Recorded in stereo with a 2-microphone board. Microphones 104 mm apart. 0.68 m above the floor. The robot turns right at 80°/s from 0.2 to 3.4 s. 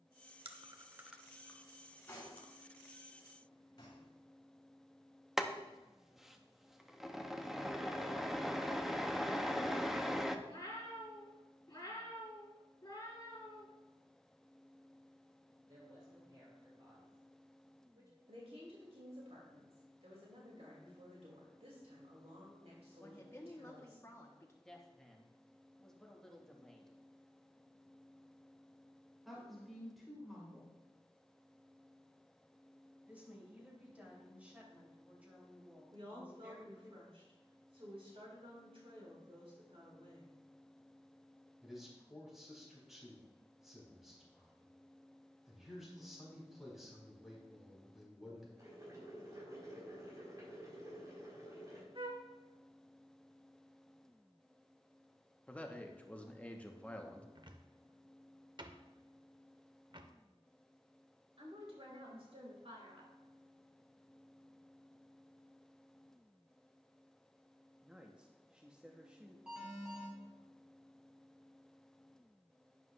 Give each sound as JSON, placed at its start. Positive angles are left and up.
{"t": 0.5, "sound": "chewing", "side_deg": -60, "distance_m": 0.8}
{"t": 2.1, "sound": "cutlery clinking", "side_deg": 30, "distance_m": 4.0}
{"t": 5.4, "sound": "boiling", "side_deg": -5, "distance_m": 0.7}
{"t": 10.5, "sound": "a cat meowing", "side_deg": 35, "distance_m": 4.5}
{"t": 15.7, "sound": "a man speaking", "side_deg": -50, "distance_m": 2.5}
{"t": 18.3, "sound": "a woman speaking", "side_deg": -75, "distance_m": 2.5}
{"t": 23.0, "sound": "a woman speaking", "side_deg": 25, "distance_m": 1.1}
{"t": 24.6, "sound": "a woman speaking", "side_deg": 5, "distance_m": 1.2}
{"t": 29.2, "sound": "a woman speaking", "side_deg": 0, "distance_m": 3.0}
{"t": 33.1, "sound": "a woman speaking", "side_deg": -15, "distance_m": 3.5}
{"t": 35.9, "sound": "a woman speaking", "side_deg": -65, "distance_m": 4.5}
{"t": 41.6, "sound": "a man speaking", "side_deg": 0, "distance_m": 4.5}
{"t": 48.6, "sound": "boiling", "side_deg": -35, "distance_m": 4.0}
{"t": 52.0, "sound": "a flute", "side_deg": -60, "distance_m": 1.5}
{"t": 55.5, "sound": "a man speaking", "side_deg": 15, "distance_m": 1.0}
{"t": 57.4, "sound": "a cupboard door", "side_deg": -50, "distance_m": 0.7}
{"t": 61.4, "sound": "a woman speaking", "side_deg": -70, "distance_m": 3.5}
{"t": 67.8, "sound": "a woman speaking", "side_deg": -10, "distance_m": 0.8}
{"t": 69.5, "sound": "an alarm", "side_deg": -10, "distance_m": 5.0}